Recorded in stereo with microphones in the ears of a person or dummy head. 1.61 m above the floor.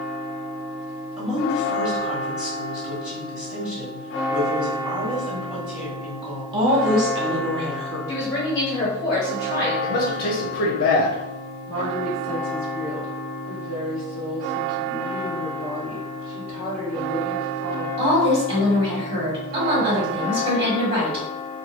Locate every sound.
1.2 s a woman speaking: 10° right (ahead or behind), 1.6 m
6.5 s a woman speaking: 30° right (ahead or behind), 0.8 m
8.1 s a woman speaking: 20° left (ahead or behind), 0.7 m
9.8 s a man speaking: 50° left (ahead or behind), 0.6 m
11.7 s a woman speaking: 35° left (ahead or behind), 1.2 m
18.0 s a woman speaking: 25° right (ahead or behind), 1.9 m